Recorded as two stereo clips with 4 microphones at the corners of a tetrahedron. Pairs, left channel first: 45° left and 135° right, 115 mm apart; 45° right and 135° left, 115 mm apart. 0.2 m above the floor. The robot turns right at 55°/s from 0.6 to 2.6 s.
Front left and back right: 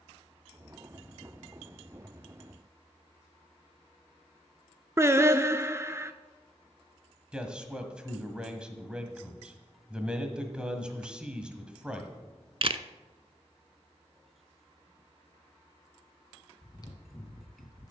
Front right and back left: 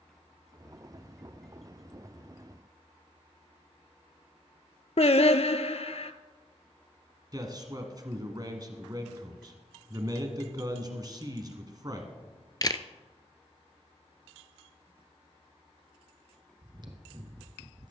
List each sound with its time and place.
5.0 s singing: 70° right, 0.6 m
7.3 s a man speaking: 150° left, 1.5 m
12.6 s a camera shutter: 95° right, 0.5 m
16.6 s chewing: 95° left, 1.3 m